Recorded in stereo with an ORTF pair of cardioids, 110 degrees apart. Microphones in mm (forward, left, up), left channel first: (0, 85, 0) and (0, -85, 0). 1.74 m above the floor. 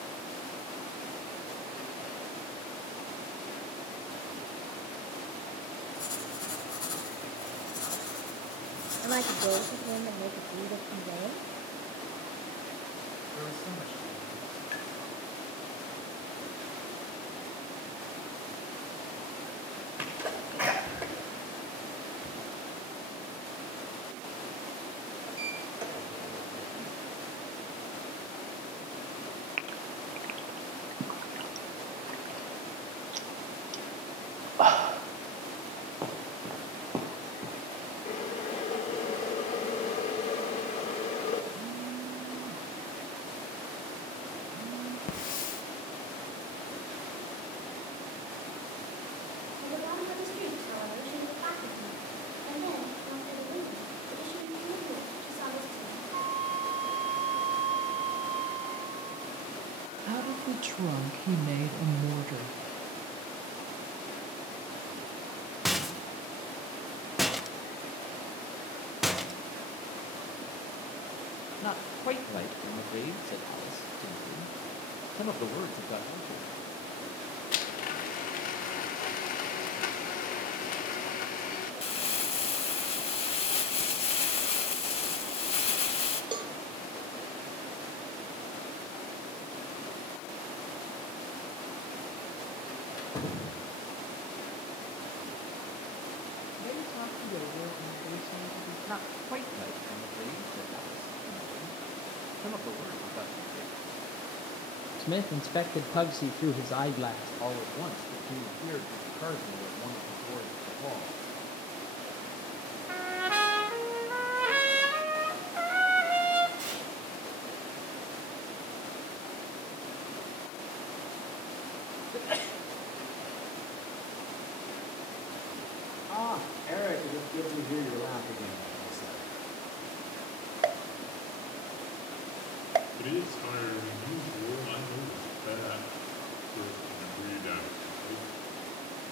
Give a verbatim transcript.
I like to go to him and make a beautiful day. There was so much. Out of the trunk, he made a mortar. Not quite right, I'm afraid, said Alice timidly. Some of the words have got altered. Not quite right, I'm afraid, said Alice. Some of the words have got confused. Smith inspected Pugsy through his eyeglass. All at once, the two appeared with the cardinal at one of the doors of the hall. Ah, Eric, it was good to hear you laugh again. It is higher than usual, I noticed that. So, I agree that.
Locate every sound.
6.0 s writing: 25° left, 7 m
9.0 s a woman speaking: 70° right, 0.8 m
13.3 s a man speaking: 5° left, 6.5 m
14.7 s tapping: 40° left, 1.2 m
20.0 s a sneeze: 10° right, 7 m
25.3 s a sliding door: 25° right, 2.5 m
29.6 s a gasp: 45° right, 0.9 m
36.0 s footsteps: 15° right, 6 m
38.0 s boiling: 45° left, 3.5 m
41.5 s a phone buzzing: 65° right, 2.5 m
45.1 s a hiss: 55° left, 1.5 m
49.6 s a woman speaking: 50° right, 7 m
56.1 s a flute: 40° right, 0.5 m
60.1 s a woman speaking: 50° right, 1.4 m
65.7 s a rattle: straight ahead, 0.9 m
71.6 s a man speaking: 45° left, 1.6 m
77.5 s a blender: 55° left, 0.6 m
81.8 s crumpling: 35° left, 1.8 m
86.3 s a cowbell: 30° right, 0.6 m
93.0 s a door slam: 25° left, 5 m
96.6 s a woman speaking: 55° left, 1.5 m
98.9 s a man speaking: 10° right, 2.5 m
105.0 s a man speaking: 25° left, 1.0 m
107.4 s a man speaking: 20° left, 1.4 m
112.9 s a trumpet: 10° right, 1.9 m
116.6 s tearing paper: 50° right, 6.5 m
122.1 s a sneeze: 10° left, 1.5 m
126.1 s a man speaking: 15° left, 4.5 m
130.6 s a pop: 25° right, 0.5 m
133.0 s a man speaking: 45° left, 5 m